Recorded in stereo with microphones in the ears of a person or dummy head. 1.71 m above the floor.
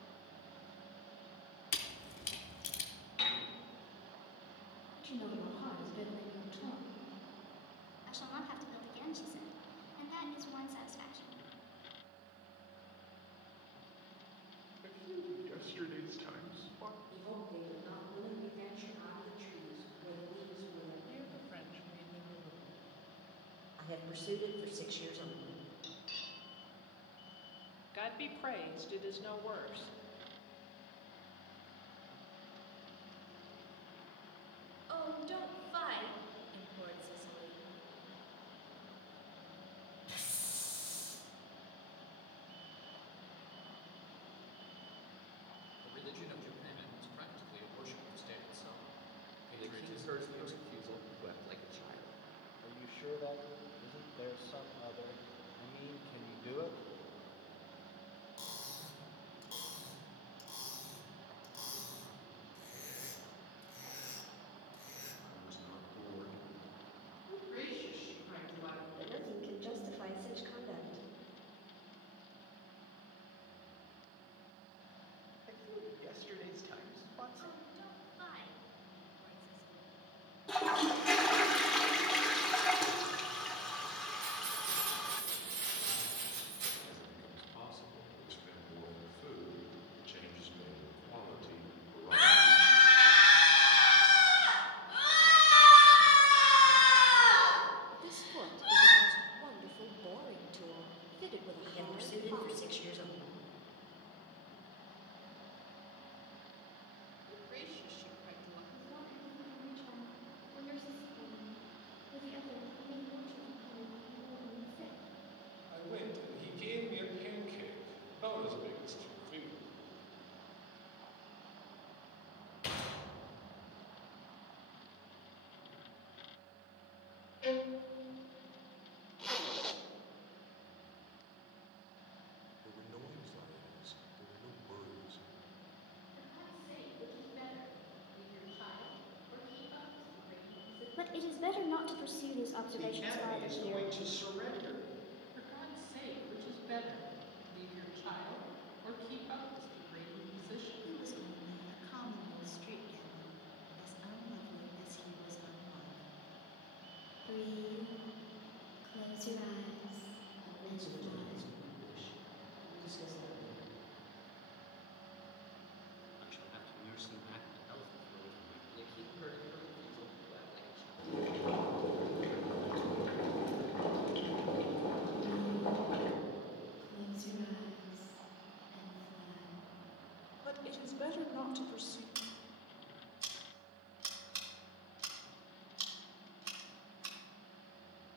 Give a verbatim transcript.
But you know your heart is better than your tongue. I shall not have to build again, she said, and that is one satisfaction. I feel yesterday's times. What? We hope they would not willingly venture out of the trees where the leaves were. Near the French made me move. I have pursued it for six years only. God be praised, it is no worse. Oh, don't fight, implored Cicely. The religion of Japan is practically a worship of the state itself. Patriotism heard the refusal and wept like a child. Are you sure that isn't there some other? I mean, can you do it? But nothing can justify such conduct. I feel yesterday's times. What's oh, don't fight. As it becomes possible to expend more than food, changes made in quality, variety. I have pursued it for six years only. Gracious, she cried to us. What can you reach on? The nurses came. With the other, we watched him come and sick. I went and he gave me a pancake, about as big as two feet. There were no anxieties, there were no worries. For God's sake, which is better, leave your child, or keep up with the great. But it is better not to pursue these observations farther here. The enemy is going to surrender. For God's sake, which is better, leave your child, or keep up with the great musician. He was only a common old street gambler, as unlovely as he was unloved. Breathe, close your eyes, and visualize. Discuss that later. I shall have to nurse him back to health for a little bit. They keep hurting her refusal to wept like a child. Close your eyes and fly. But it is better not to pursue.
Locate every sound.
1.7 s a camera shutter: 40° left (ahead or behind), 0.7 m
3.2 s a piano: 40° left (ahead or behind), 2.5 m
5.0 s a woman speaking: 40° left (ahead or behind), 2.0 m
8.1 s a woman speaking: 75° left (ahead or behind), 1.3 m
14.8 s a man speaking: 5° right (ahead or behind), 1.1 m
17.1 s a woman speaking: 40° right (ahead or behind), 3.5 m
21.1 s a woman speaking: 10° left (ahead or behind), 1.3 m
23.8 s a woman speaking: 20° right (ahead or behind), 1.2 m
25.8 s cutlery clinking: 45° left (ahead or behind), 1.5 m
27.9 s a woman speaking: 30° left (ahead or behind), 0.6 m
34.9 s a woman speaking: 65° right (ahead or behind), 1.6 m
40.1 s a hiss: 25° left (ahead or behind), 1.2 m
45.8 s a man speaking: 70° left (ahead or behind), 1.3 m
49.5 s a man speaking: 45° right (ahead or behind), 0.6 m
52.6 s a man speaking: 25° left (ahead or behind), 0.6 m
58.4 s cutlery clinking: 20° left (ahead or behind), 1.6 m
65.2 s a man speaking: 80° left, 2.5 m
67.3 s a woman speaking: 70° left (ahead or behind), 3 m
69.0 s a woman speaking: 5° right (ahead or behind), 1.5 m
75.5 s a man speaking: 15° right (ahead or behind), 0.8 m
77.4 s a woman speaking: 85° right, 1.8 m
80.5 s a toilet flushing: 5° left (ahead or behind), 0.8 m
84.2 s keys jangling: 45° right (ahead or behind), 3.5 m
86.8 s a man speaking: 65° left (ahead or behind), 2.5 m
92.1 s a scream: 35° left (ahead or behind), 1.6 m
97.9 s a woman speaking: 25° right (ahead or behind), 0.6 m
101.7 s a woman speaking: 55° left (ahead or behind), 1.8 m
107.3 s a woman speaking: 50° right (ahead or behind), 1.4 m
108.7 s a woman speaking: 10° left (ahead or behind), 3 m
115.7 s a man speaking: 50° right (ahead or behind), 1.9 m
122.6 s a gunshot: 60° left (ahead or behind), 3 m
127.4 s a violin: 40° left (ahead or behind), 0.9 m
129.2 s a zipper: 10° left (ahead or behind), 0.5 m
132.6 s a man speaking: 40° right (ahead or behind), 1.0 m
136.2 s a woman speaking: 60° left (ahead or behind), 1.4 m
141.0 s a woman speaking: 25° left (ahead or behind), 0.6 m
142.8 s a man speaking: 5° left (ahead or behind), 3.5 m
145.3 s a woman speaking: 70° right (ahead or behind), 1.6 m
150.8 s a woman speaking: 85° left, 1.9 m
157.2 s a woman speaking: 70° left (ahead or behind), 0.8 m
160.4 s a man speaking: 40° left (ahead or behind), 3.5 m
166.2 s a man speaking: 60° left (ahead or behind), 1.5 m
168.7 s a man speaking: 30° left (ahead or behind), 3 m
171.0 s boiling: 45° left (ahead or behind), 1.7 m
175.1 s a woman speaking: 55° left (ahead or behind), 2.5 m
180.4 s a woman speaking: 25° left (ahead or behind), 1.1 m
182.2 s scissors: 20° right (ahead or behind), 0.9 m